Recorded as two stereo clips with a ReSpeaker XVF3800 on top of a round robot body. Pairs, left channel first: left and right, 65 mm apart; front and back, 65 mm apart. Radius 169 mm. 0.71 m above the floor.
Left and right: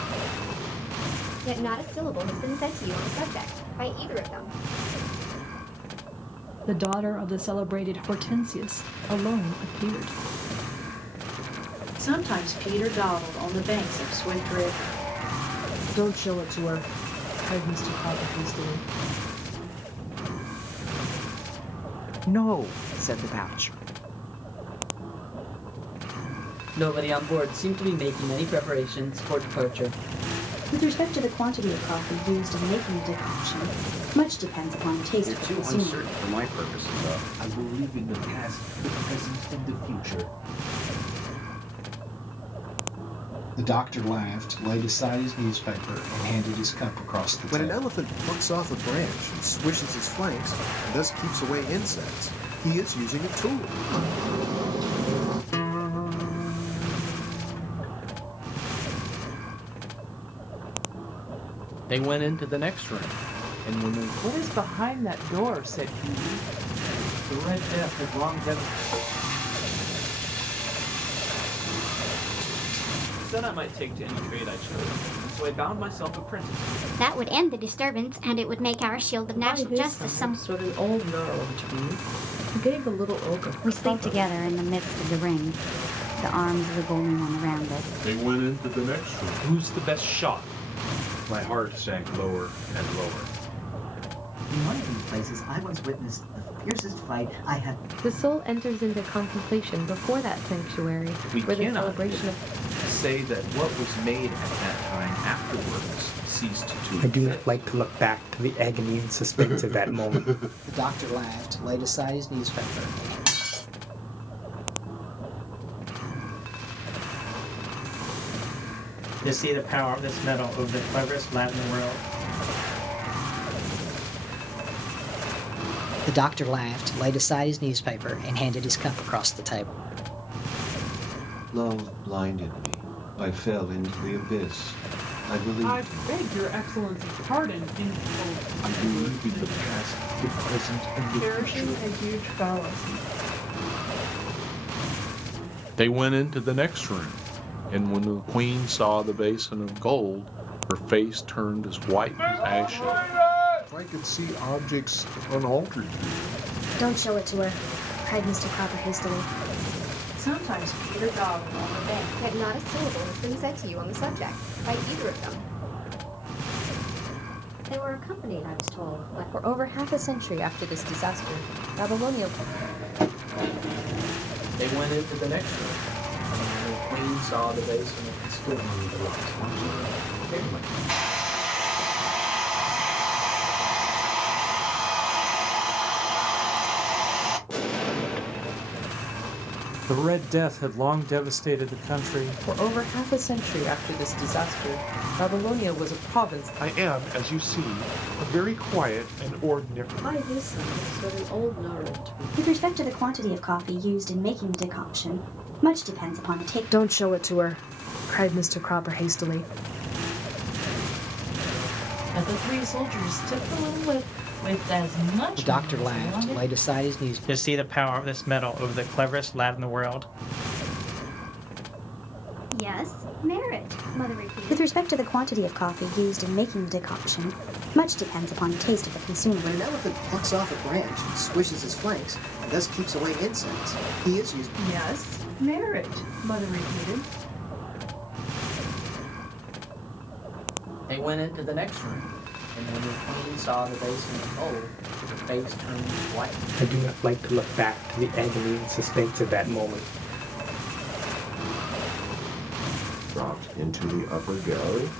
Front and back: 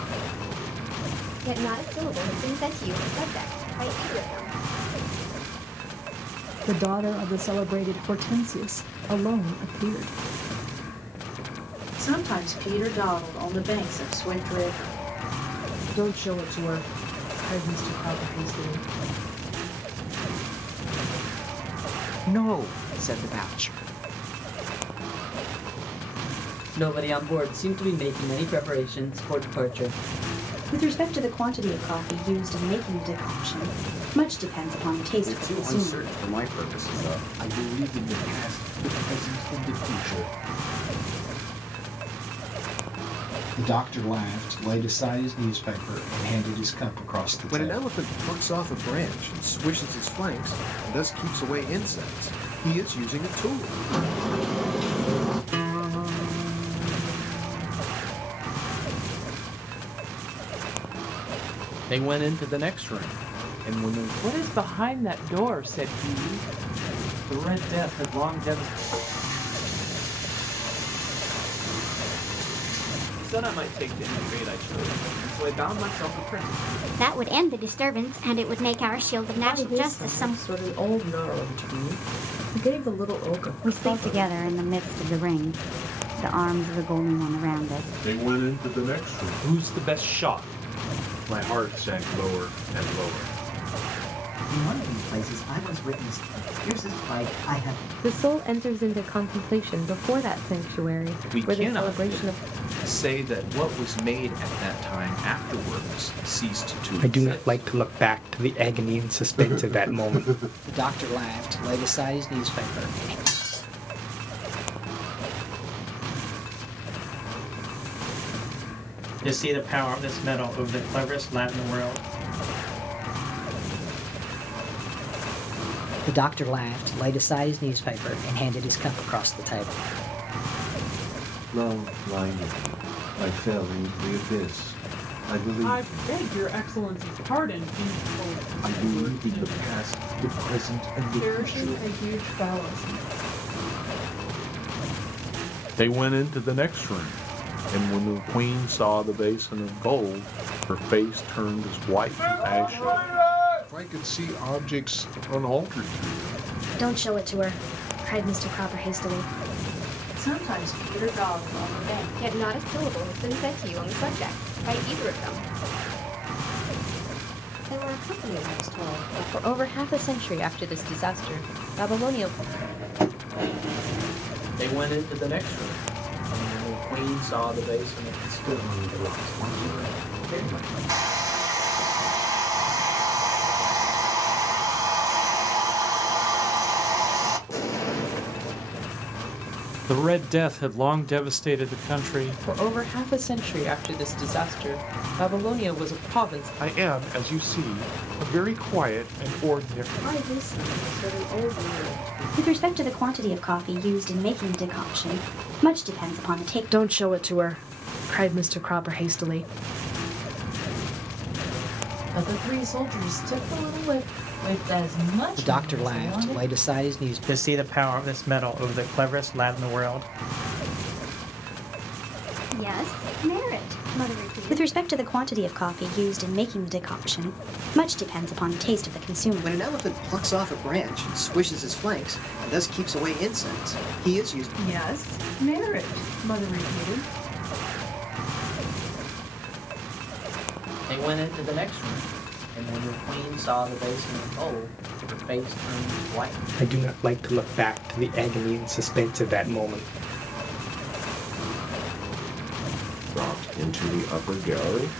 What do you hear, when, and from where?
1.4 s a woman speaking: 160° left, 1.2 m; by 4.6 s 30° left, 1.8 m
6.7 s a woman speaking: 155° right, 0.6 m
12.0 s a woman speaking: 20° left, 1.8 m
15.9 s a woman speaking: 50° left, 0.6 m
22.3 s a woman speaking: 65° left, 0.5 m
26.8 s a man speaking: 30° right, 0.9 m
30.7 s a woman speaking: 80° left, 0.9 m
35.2 s a man speaking: 30° right, 0.9 m
37.4 s a man speaking: 105° right, 1.1 m
43.6 s a man speaking: 55° left, 1.3 m
47.5 s a man speaking: 50° left, 0.7 m
53.9 s a sliding door: 95° right, 0.5 m
55.5 s a guitar: 125° left, 0.6 m
61.9 s a man speaking: 135° left, 0.6 m
64.2 s a woman speaking: 125° right, 0.6 m
67.3 s a man speaking: 135° right, 1.5 m
68.8 s frying: 20° left, 2 m
73.2 s a man speaking: 140° right, 1.0 m
77.0 s a woman speaking: 140° right, 0.7 m
79.3 s a woman speaking: 30° right, 1.2 m
83.6 s a woman speaking: 155° left, 0.6 m
88.0 s a man speaking: 40° right, 2 m
89.4 s a man speaking: 140° right, 0.9 m
91.3 s a man speaking: 135° right, 1.4 m
94.5 s a man speaking: 40° right, 2 m
98.0 s a woman speaking: 150° right, 0.5 m
101.3 s a man speaking: 100° right, 1.0 m
107.0 s a man speaking: 110° right, 0.5 m
109.4 s laughter: straight behind, 1.2 m
110.7 s a man speaking: 100° right, 0.9 m
113.3 s dishes clattering: 15° right, 1.3 m
119.2 s a man speaking: 85° left, 1.5 m
126.1 s a man speaking: 5° left, 0.5 m
131.5 s a man speaking: 170° right, 1.1 m
135.6 s a woman speaking: 35° right, 0.9 m
138.6 s a man speaking: straight behind, 1.0 m
141.1 s a woman speaking: 35° left, 1.4 m
145.8 s a man speaking: 10° right, 0.6 m
152.2 s a shout: 25° left, 1.9 m
153.6 s a man speaking: 75° left, 0.6 m
156.8 s a woman speaking: 75° left, 0.9 m
160.2 s a woman speaking: 40° right, 2 m
162.2 s a woman speaking: 65° right, 1.0 m
167.7 s a woman speaking: 145° right, 1.9 m
169.3 s a woman speaking: 70° right, 0.6 m
172.4 s cutlery clinking: 130° right, 1.4 m
174.6 s a man speaking: 50° right, 1.5 m
178.2 s a man speaking: 140° left, 2 m
180.9 s a hair dryer: 165° right, 1.0 m
187.5 s an explosion: 15° left, 1.1 m
189.9 s a man speaking: 100° right, 0.5 m
192.5 s a woman speaking: 75° left, 0.9 m
196.6 s a man speaking: 140° right, 0.7 m
199.9 s a woman speaking: 10° right, 1.5 m
202.4 s a woman speaking: 110° right, 1.0 m
206.7 s a woman speaking: 115° left, 0.5 m
212.1 s a woman speaking: 170° right, 1.8 m
215.4 s a man speaking: 130° left, 0.5 m
217.3 s a man speaking: 165° left, 0.5 m
222.5 s a woman speaking: 140° right, 1.0 m
224.5 s a woman speaking: 90° left, 0.5 m
229.4 s a man speaking: 95° right, 1.0 m
234.6 s a woman speaking: 50° right, 1.5 m
240.9 s a man speaking: 125° right, 1.6 m
246.6 s a man speaking: 95° right, 0.7 m
253.2 s a man speaking: 95° right, 0.8 m